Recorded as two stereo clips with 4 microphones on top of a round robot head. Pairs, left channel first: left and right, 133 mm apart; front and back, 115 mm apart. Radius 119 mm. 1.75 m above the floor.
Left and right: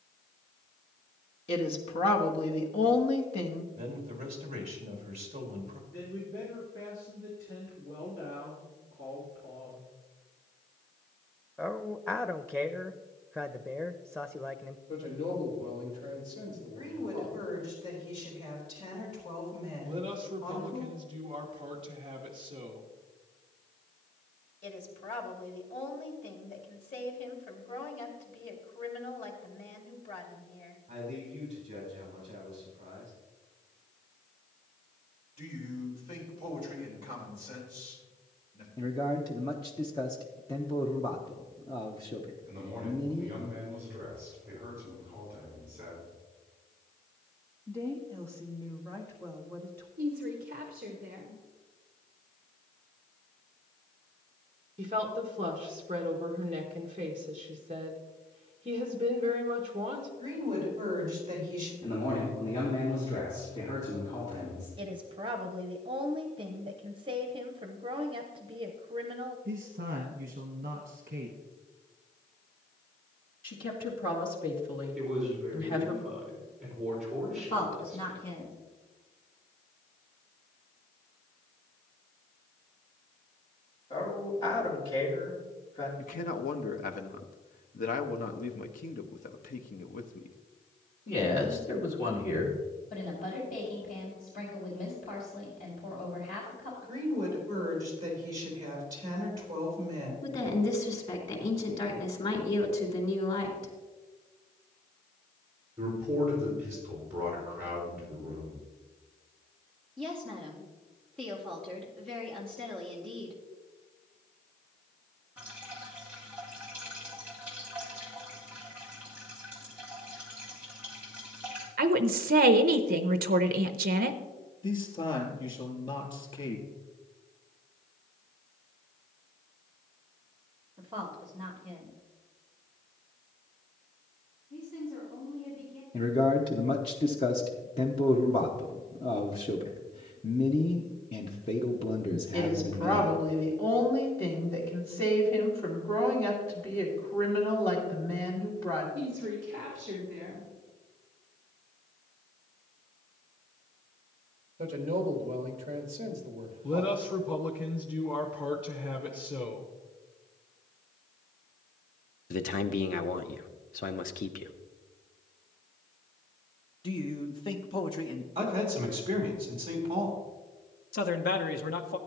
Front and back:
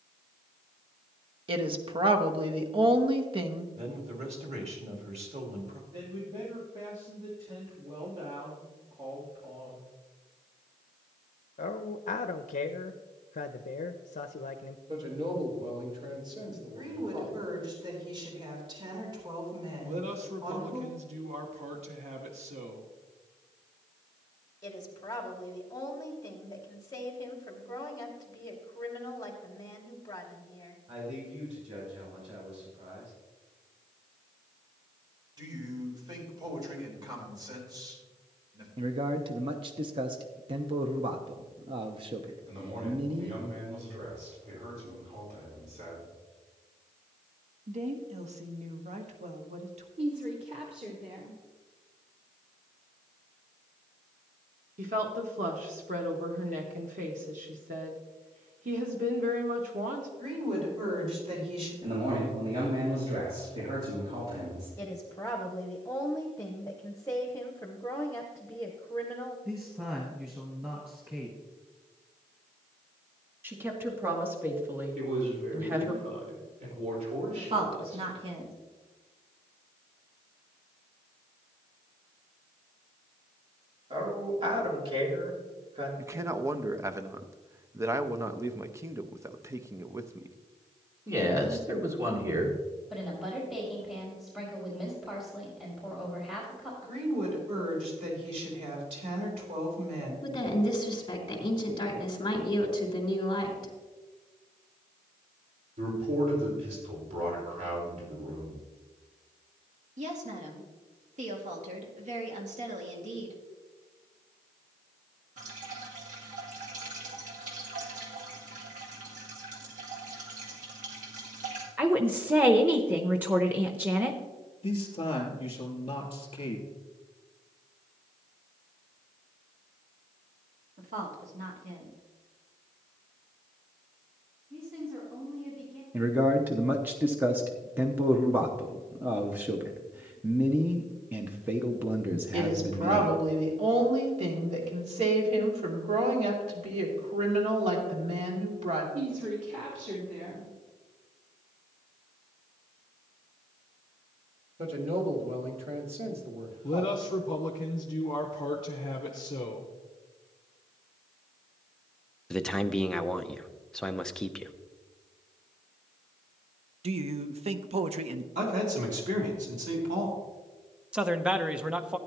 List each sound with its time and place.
1.5 s a woman speaking: 140° left, 1.1 m
3.8 s a man speaking: 140° right, 2.0 m
5.9 s a man speaking: 135° left, 3 m
11.6 s a man speaking: 5° left, 0.5 m
14.9 s a man speaking: 135° left, 5.5 m
16.8 s a woman speaking: 135° left, 3.5 m
19.8 s a man speaking: 150° right, 1.1 m
24.6 s a woman speaking: 60° left, 2.5 m
30.9 s a man speaking: 140° right, 5 m
35.4 s a man speaking: 130° left, 4.5 m
38.8 s a man speaking: 160° left, 0.7 m
42.5 s a man speaking: 165° right, 4.5 m
47.7 s a woman speaking: 165° left, 1.4 m
50.0 s a woman speaking: 120° right, 0.8 m
54.8 s a woman speaking: 150° right, 1.3 m
60.2 s a woman speaking: 150° right, 4.5 m
61.8 s a man speaking: 145° left, 3 m
64.8 s a woman speaking: 70° right, 0.7 m
69.5 s a man speaking: 100° right, 1.0 m
73.4 s a woman speaking: 110° left, 2.5 m
75.0 s a man speaking: straight behind, 4.5 m
77.4 s a woman speaking: 145° left, 2 m
83.9 s a man speaking: 145° left, 3 m
86.0 s a man speaking: 115° left, 0.8 m
91.1 s a man speaking: 120° left, 2.5 m
92.9 s a woman speaking: 100° left, 4.5 m
96.8 s a woman speaking: 155° right, 3.5 m
100.2 s a woman speaking: 50° left, 3 m
105.8 s a man speaking: 170° right, 4.5 m
110.0 s a woman speaking: 175° left, 2 m
115.4 s dripping: 170° right, 1.7 m
121.8 s a woman speaking: 100° right, 0.6 m
124.6 s a man speaking: 40° left, 2.5 m
130.8 s a woman speaking: 165° right, 1.9 m
134.5 s a woman speaking: 115° left, 4 m
135.9 s a man speaking: 120° left, 0.7 m
142.3 s a woman speaking: 160° left, 2.5 m
148.9 s a woman speaking: 160° right, 3.5 m
154.6 s a man speaking: 135° right, 1.4 m
156.6 s a man speaking: 45° left, 0.8 m
162.3 s a man speaking: 85° left, 0.5 m
166.8 s a man speaking: 155° left, 0.6 m
168.3 s a man speaking: 150° right, 2.5 m
170.9 s a man speaking: 100° left, 0.7 m